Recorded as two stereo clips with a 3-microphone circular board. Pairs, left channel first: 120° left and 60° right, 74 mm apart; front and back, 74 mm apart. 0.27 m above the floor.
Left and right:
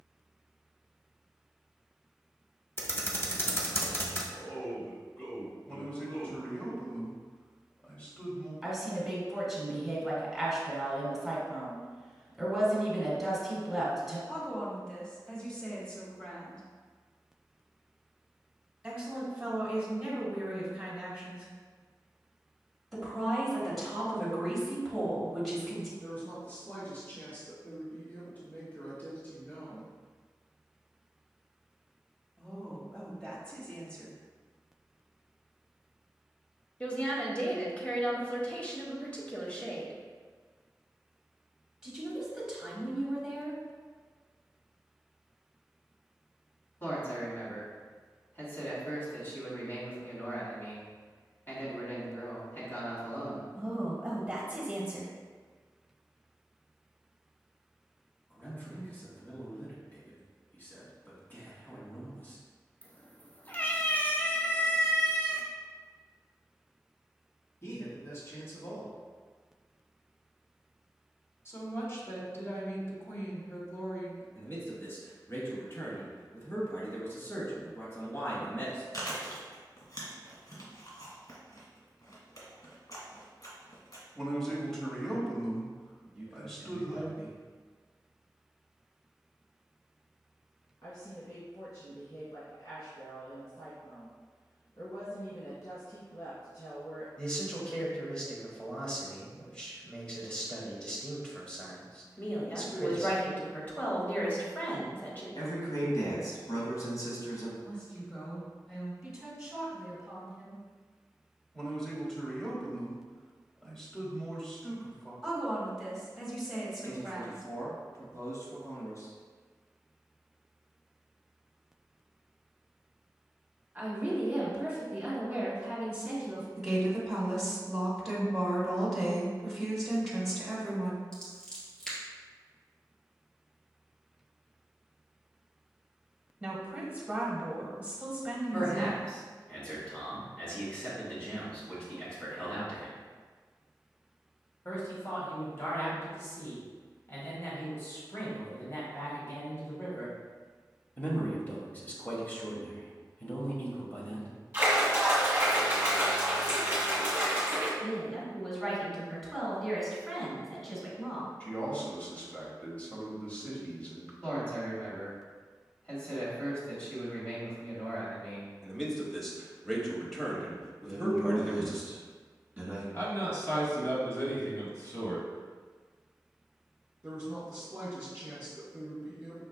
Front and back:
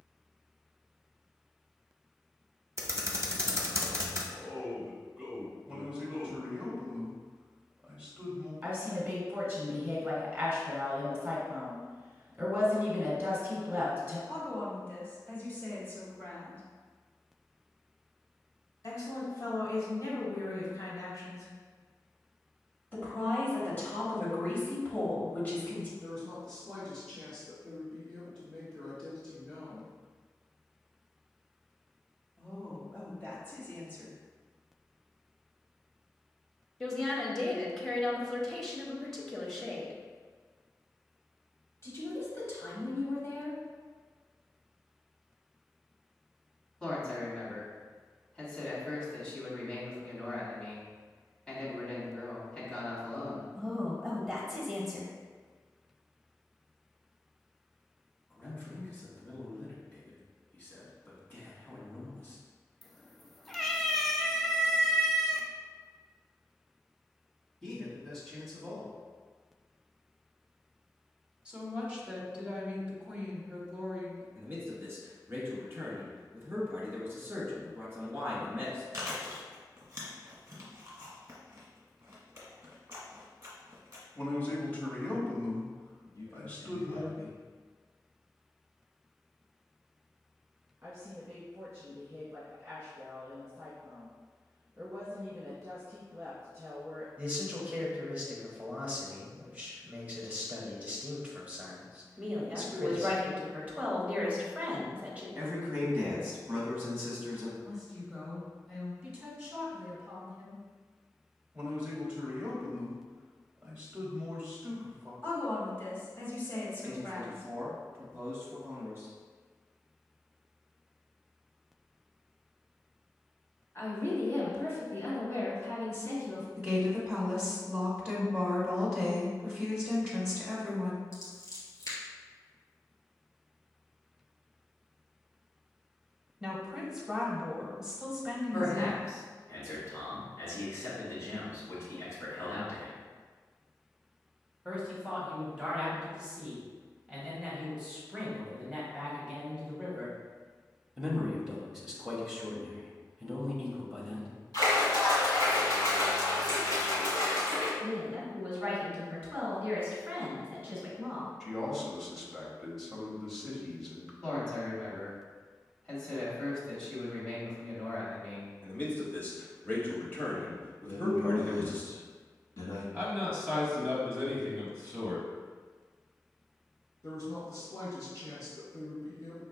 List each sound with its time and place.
2.8 s typing on a keyboard: 160° left, 0.6 m
4.3 s a man speaking: 130° left, 1.4 m
5.7 s a man speaking: 145° left, 1.1 m
8.6 s a woman speaking: 140° right, 1.2 m
14.3 s a woman speaking: 50° left, 1.3 m
18.8 s a woman speaking: 10° left, 1.5 m
22.9 s a woman speaking: 30° left, 1.2 m
26.0 s a woman speaking: 70° left, 1.5 m
32.4 s a woman speaking: 50° left, 1.3 m
36.8 s a woman speaking: 80° left, 0.9 m
41.8 s a woman speaking: 20° left, 1.2 m
46.8 s a man speaking: 75° left, 2.0 m
53.5 s a woman speaking: 95° right, 1.2 m
58.3 s a man speaking: 60° left, 1.9 m
62.8 s a cat meowing: 85° left, 0.5 m
67.6 s a man speaking: 85° left, 1.4 m
71.5 s a woman speaking: 120° left, 1.1 m
74.3 s a man speaking: 145° left, 1.6 m
78.9 s chewing: 140° left, 1.3 m
84.2 s a man speaking: 40° left, 1.1 m
86.0 s a man speaking: 10° left, 1.8 m
90.8 s a woman speaking: 125° left, 2.0 m
97.2 s a man speaking: 170° left, 1.0 m
102.2 s a woman speaking: 145° left, 1.0 m
105.3 s a man speaking: 120° left, 1.9 m
107.6 s a woman speaking: 85° left, 1.2 m
109.0 s a woman speaking: 120° right, 1.2 m
111.5 s a man speaking: 170° right, 0.9 m
115.2 s a woman speaking: 20° left, 1.4 m
116.8 s a man speaking: 135° left, 1.9 m
123.8 s a woman speaking: 5° right, 1.9 m
126.6 s a woman speaking: 130° right, 1.1 m
131.1 s scissors: 35° left, 1.6 m
136.4 s a woman speaking: 110° right, 1.2 m
138.5 s a man speaking: 45° left, 1.9 m
144.7 s a man speaking: 115° left, 1.3 m
151.0 s a man speaking: 110° left, 0.9 m
154.5 s a splash: 5° right, 1.6 m
157.8 s a woman speaking: 145° right, 1.4 m
161.4 s a man speaking: 95° left, 1.0 m
164.2 s a man speaking: 65° left, 1.6 m
168.6 s a man speaking: 30° left, 1.0 m
170.8 s a man speaking: straight ahead, 2.0 m
172.9 s a man speaking: 140° left, 1.8 m
177.0 s a woman speaking: 5° left, 1.4 m